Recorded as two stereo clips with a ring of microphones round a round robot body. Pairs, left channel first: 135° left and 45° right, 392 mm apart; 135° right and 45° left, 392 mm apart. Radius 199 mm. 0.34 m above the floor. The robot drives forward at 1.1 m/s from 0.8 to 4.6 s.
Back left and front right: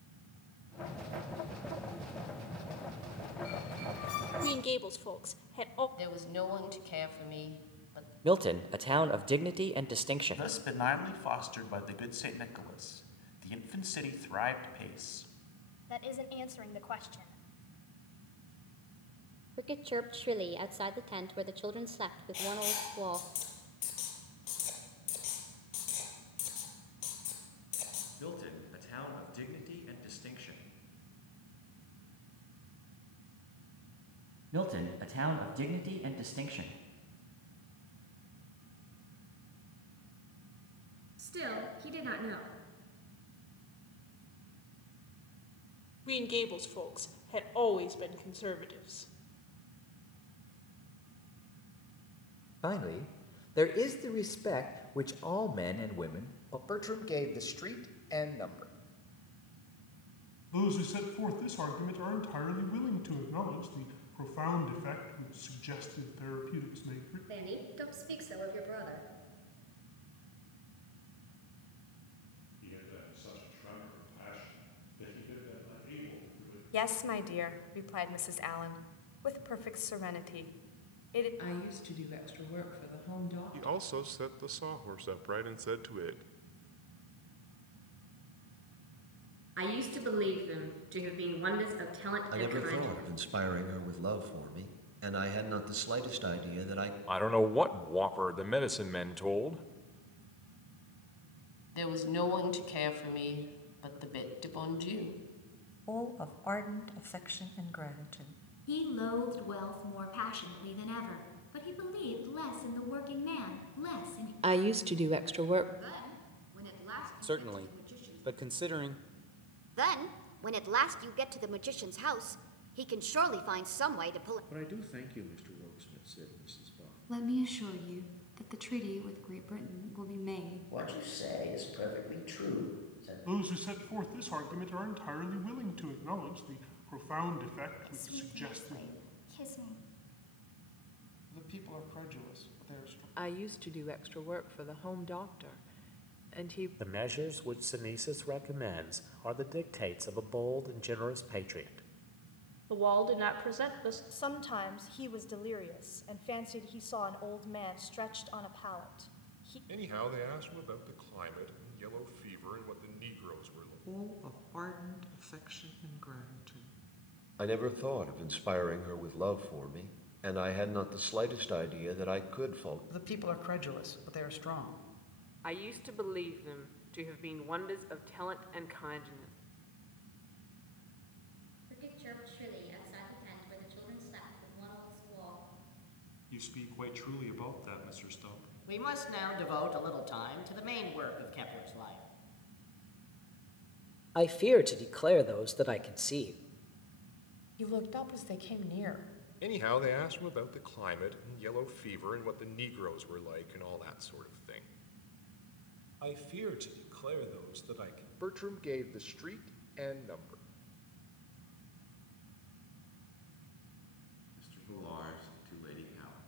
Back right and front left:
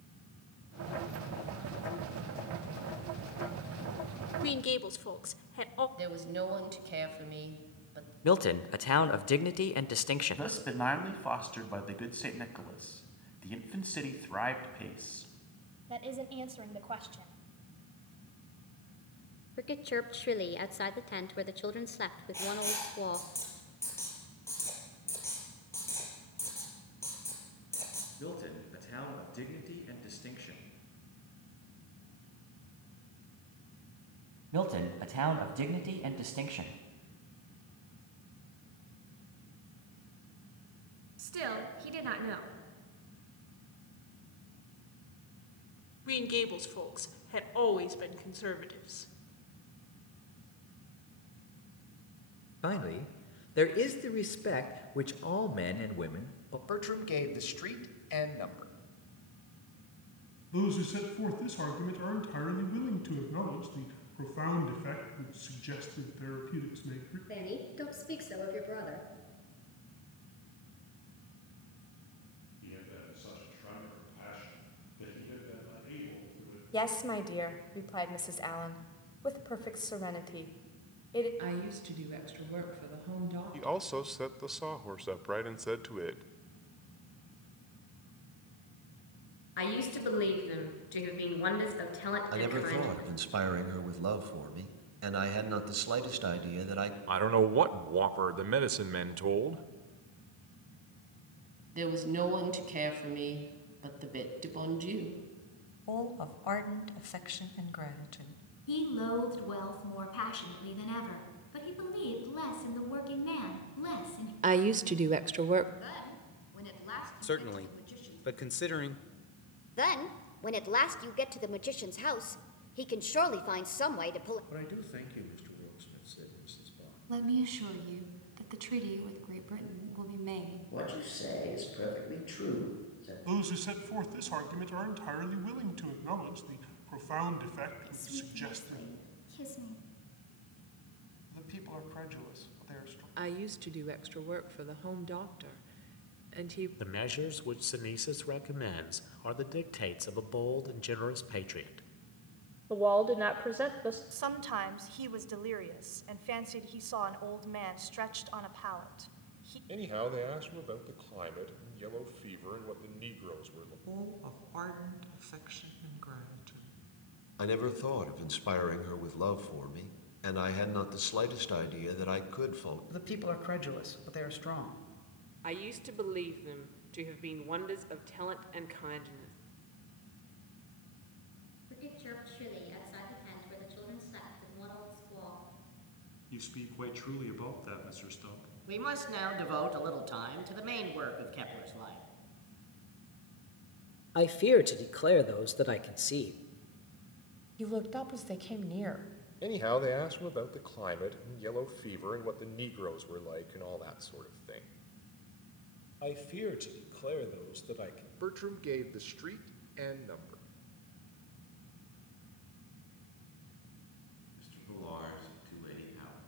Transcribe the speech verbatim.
Green Gables folks had all... There was no one to care for me but... Milton, a town of dignity and distinction. Thus benignly fostered by the good Saint Nicholas, the infant city thrived apace. That isn't answering the question. Cricket chirped shrilly outside the tent where the children slept with one old squaw. Milton, a town of dignity and distinction. Milton, a town of dignity and distinction. Still, he did not know. Green Gables folks had always been conservatives. Finally, there is the respect which all men and women... But Bertram gave the street and number. Those who set forth this argument are entirely willing to acknowledge the profound effect which suggestive therapeutics make. Fanny, don't speak so of your brother. He had been such a tremor of passion that he had been unable to... Yes, my dear, replied Missus Allen, with perfect serenity. It, I used to do extra work for the home doctor. He also set the sawhorse upright and said to it, I used to believe them to have been wonders of talent. I never thought of inspiring her with love for me, and I had not the slightest idea that I... I don't know what whopper the medicine men told. There was no one to care for me but the bête de bon Dieu. Full of ardent affection and gratitude. He loathed wealth more passionately than ever, but he believed less in the working man, less in... I used to do extra work. Then, when at last... Certainly, but considering... Then, when at last you get to the magician's house, he can surely find some way to pull it... But I do thank you, Mister Rokesmith, said Missus Bond. Let me assure you that the treaty with Great Britain will be made. What you say is perfectly true, said... Those who set forth this argument are entirely willing to acknowledge the profound effect which suggested... Kiss me. The people are credulous, but they are strong. I used to do extra work for the home doctor, and he... The measures which Synesis recommends are the dictates of a bold and generous patriot. The wall did not present this. Sometimes he was delirious and fancied he saw an old man stretched on a pallet. He... Anyhow, they asked him about the climate and yellow fever and what the Negroes were like. Full of ardent affection and gratitude. I never thought of inspiring her with love for me, and I had not the slightest idea that I could fall. The people are credulous, but they are strong. I used to believe them to have been wonders of talent and kindness. Cricket chirped shrilly outside the tent where the children slept with one old squaw. You speak quite truly about that, Mister Stump. We must now devote a little time to the main work of Kepler's life. I fear to declare those that I conceive. He looked up as they came near. Anyhow, they asked him about the climate and yellow fever and what the Negroes were like and all that sort of thing. I fear to declare those that I can... Bertram gave the street and number. Mister Villars to Lady Howard.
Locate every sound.
4.4 s a woman speaking: 150° right, 0.8 m; by 5.9 s 160° right, 0.9 m
6.0 s a woman speaking: 105° left, 2.5 m
8.2 s a man speaking: 115° right, 1.0 m
10.3 s a man speaking: 140° left, 2.5 m
15.9 s a woman speaking: 120° left, 1.8 m
19.6 s a woman speaking: 105° right, 1.0 m
22.3 s writing: 140° left, 5.5 m
28.2 s a man speaking: 160° left, 5.5 m
34.5 s a man speaking: 10° left, 2 m
41.2 s a woman speaking: 20° left, 3.5 m
46.1 s a woman speaking: 160° right, 1.7 m
52.6 s a man speaking: 155° right, 1.2 m
56.7 s a man speaking: 145° right, 2 m
60.5 s a man speaking: 165° left, 2.5 m
67.3 s a woman speaking: 65° right, 5 m
72.6 s a man speaking: straight behind, 9.5 m
76.7 s a woman speaking: 150° left, 2.0 m
81.4 s a woman speaking: 90° left, 6.5 m
83.5 s a man speaking: 45° right, 1.0 m
89.6 s a woman speaking: 105° right, 5.5 m
92.3 s a man speaking: 5° left, 2.5 m
97.1 s a man speaking: 45° left, 1.1 m
101.8 s a woman speaking: 115° left, 3.5 m
105.9 s a woman speaking: 140° right, 2 m
108.7 s a woman speaking: 175° right, 5 m
114.4 s a woman speaking: 5° left, 1.0 m
115.8 s a woman speaking: 100° right, 4.5 m
117.2 s a man speaking: 110° right, 0.9 m
119.8 s a woman speaking: 75° right, 1.0 m
124.5 s a man speaking: 135° right, 5 m
127.1 s a woman speaking: 45° left, 3.5 m
130.7 s a man speaking: 165° left, 10 m
133.2 s a man speaking: 40° left, 3 m
137.8 s a woman speaking: 165° left, 2.5 m
141.3 s a man speaking: 150° right, 3 m
143.2 s a woman speaking: 55° left, 1.0 m
146.8 s a man speaking: 125° right, 1.2 m
152.7 s a woman speaking: 40° right, 1.1 m
154.1 s a woman speaking: 60° left, 1.3 m
159.7 s a man speaking: 25° right, 1.7 m
163.9 s a woman speaking: 45° left, 3 m
167.4 s a man speaking: 130° right, 1.8 m
172.9 s a man speaking: 175° left, 2.5 m
175.4 s a woman speaking: 35° left, 1.3 m
181.7 s a woman speaking: 85° right, 7.5 m
186.3 s a man speaking: 170° left, 3.5 m
188.7 s a man speaking: 95° left, 3 m
194.2 s a man speaking: 140° right, 0.9 m
197.6 s a woman speaking: 135° left, 2.0 m
199.4 s a man speaking: 150° left, 1.3 m
206.0 s a man speaking: 70° right, 1.8 m
208.2 s a man speaking: 40° left, 1.1 m
214.4 s a man speaking: 170° right, 4.5 m